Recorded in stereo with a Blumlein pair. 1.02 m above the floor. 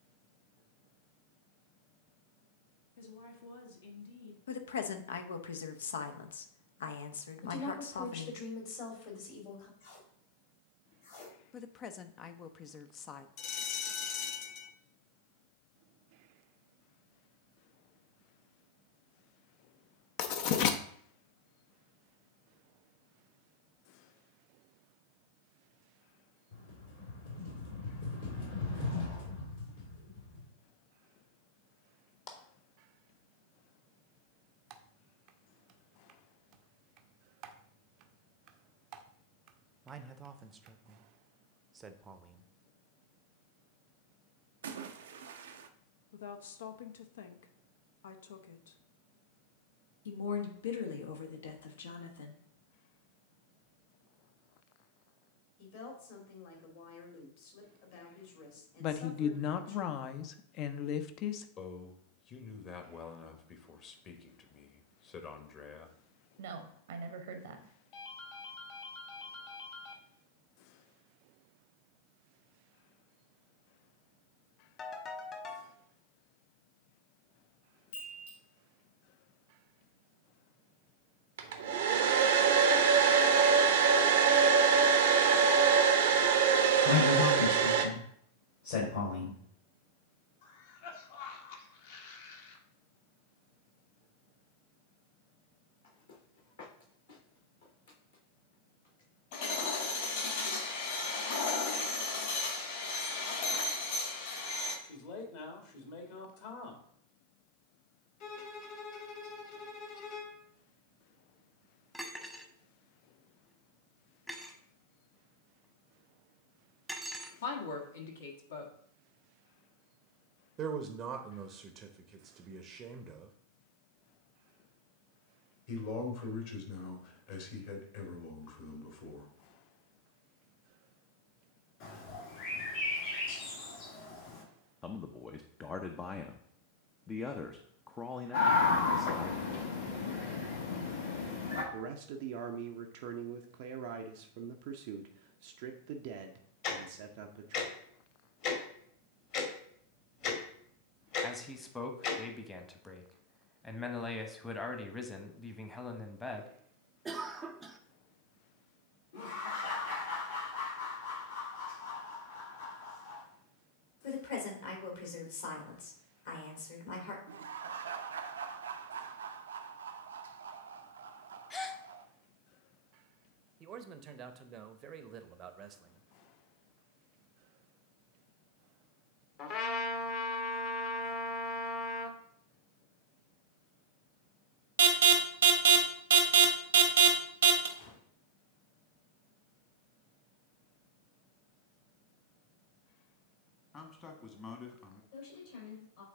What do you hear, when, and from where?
3.0 s a woman speaking: 60° left, 1.5 m
4.5 s a woman speaking: 65° left, 0.7 m
7.4 s a woman speaking: 50° left, 2.5 m
9.8 s tape being pulled: 70° left, 3 m
11.5 s a woman speaking: 30° left, 0.5 m
13.4 s a bell: 40° left, 0.7 m
20.2 s writing: 45° left, 0.7 m
26.5 s a rattle: 60° left, 2.5 m
32.3 s a clap: 40° left, 1.3 m
34.7 s typing on a keyboard: 40° right, 0.6 m
39.9 s a man speaking: 20° right, 0.7 m
44.6 s a splash: 60° right, 0.5 m
46.1 s a woman speaking: 65° left, 0.8 m
50.0 s a woman speaking: 70° left, 1.2 m
55.6 s a woman speaking: 50° left, 2 m
58.8 s a woman speaking: 40° left, 0.7 m
61.6 s a man speaking: 30° left, 1.2 m
66.4 s a woman speaking: 60° right, 0.9 m
67.9 s a ringtone: 40° left, 1.8 m
74.8 s a ringtone: 25° left, 1.4 m
77.9 s a chime: 65° left, 4.5 m
81.4 s a hair dryer: 60° right, 0.8 m
86.8 s a man speaking: 60° left, 3.5 m
90.4 s a cough: 55° left, 1.6 m
95.8 s footsteps: 70° left, 4 m
99.3 s hammering: 50° left, 4 m
104.8 s a man speaking: 50° left, 1.9 m
108.2 s a violin: 45° left, 1.4 m
111.9 s cutlery clinking: straight ahead, 1.0 m
117.4 s a woman speaking: 65° left, 1.6 m
120.6 s a man speaking: 30° right, 0.7 m
125.7 s a man speaking: 55° left, 2.5 m
131.8 s a bird: 45° left, 3 m
134.8 s a man speaking: 20° left, 0.6 m
138.3 s a scream: 60° left, 4.5 m
141.7 s a man speaking: 50° right, 0.6 m
146.6 s ticking: 45° left, 1.9 m
151.2 s a man speaking: 10° left, 1.1 m
157.1 s a cough: 15° right, 0.5 m
159.1 s laughter: 65° left, 2.5 m
164.0 s a woman speaking: 60° left, 3 m
167.3 s laughter: 65° right, 0.6 m
171.5 s a gasp: 15° left, 0.8 m
173.6 s a man speaking: 35° right, 0.8 m
179.4 s a trumpet: 40° left, 1.3 m
184.8 s an alarm: 65° right, 1.0 m
187.8 s a gunshot: 50° left, 3 m
193.7 s a man speaking: 20° left, 1.3 m
195.1 s a woman speaking: 60° left, 3.5 m